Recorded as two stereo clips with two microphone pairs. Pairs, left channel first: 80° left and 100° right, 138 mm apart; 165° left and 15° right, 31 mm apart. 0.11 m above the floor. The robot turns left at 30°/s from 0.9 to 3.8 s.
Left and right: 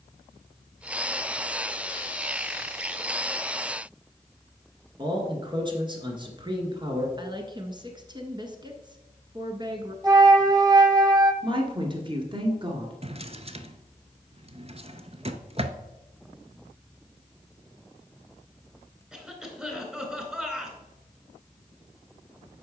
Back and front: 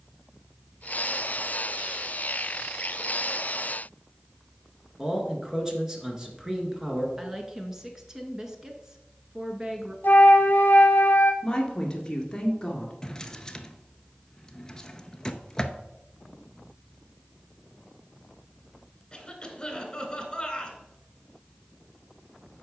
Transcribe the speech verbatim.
All encroachments on supreme power. I like him six tin biscuits, four bag. My point of view, thank God.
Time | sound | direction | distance
5.0 | a man speaking | 75° right | 1.7 m
7.2 | a woman speaking | 75° right | 1.2 m
10.0 | a flute | 165° right | 1.0 m
11.4 | a woman speaking | 140° right | 1.7 m
13.0 | a drawer | 130° right | 0.6 m
19.1 | a cough | straight behind | 1.7 m